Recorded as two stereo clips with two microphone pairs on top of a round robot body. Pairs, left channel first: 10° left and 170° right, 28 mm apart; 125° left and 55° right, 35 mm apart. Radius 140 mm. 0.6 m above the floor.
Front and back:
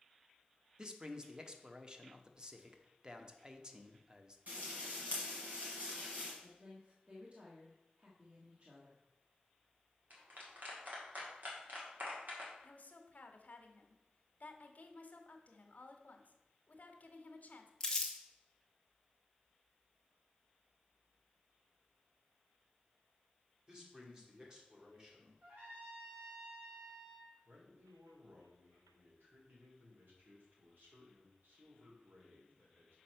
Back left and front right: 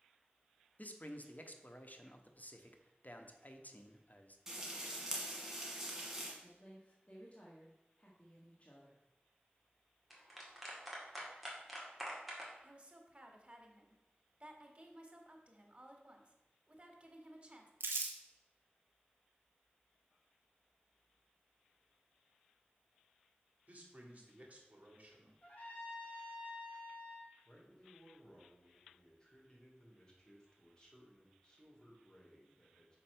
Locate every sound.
0.8 s a man speaking: 125° left, 1.0 m
4.5 s frying: 130° right, 1.4 m
6.4 s a woman speaking: 155° left, 1.4 m
10.1 s a clap: 145° right, 2 m
12.6 s a woman speaking: straight ahead, 1.3 m
17.8 s crumpling: 65° right, 0.7 m
23.7 s a man speaking: 105° right, 2.0 m
25.4 s a trumpet: straight behind, 1.8 m
27.4 s a man speaking: 165° right, 2.5 m